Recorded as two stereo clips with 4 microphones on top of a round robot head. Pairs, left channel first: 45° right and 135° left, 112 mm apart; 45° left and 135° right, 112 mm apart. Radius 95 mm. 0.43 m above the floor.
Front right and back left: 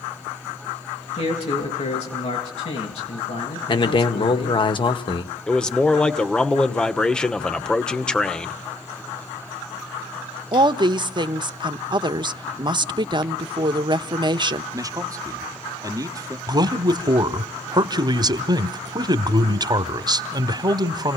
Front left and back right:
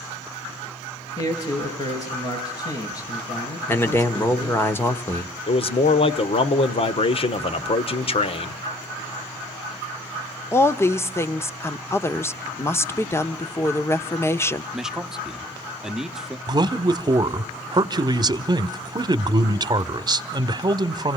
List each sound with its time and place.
1.2 s a man speaking: 10° right, 6.5 m
3.7 s a man speaking: 20° right, 1.7 m
5.5 s a man speaking: 35° left, 1.5 m
10.5 s a woman speaking: 105° left, 1.0 m
14.7 s a man speaking: 145° left, 1.3 m
16.5 s a man speaking: straight behind, 1.3 m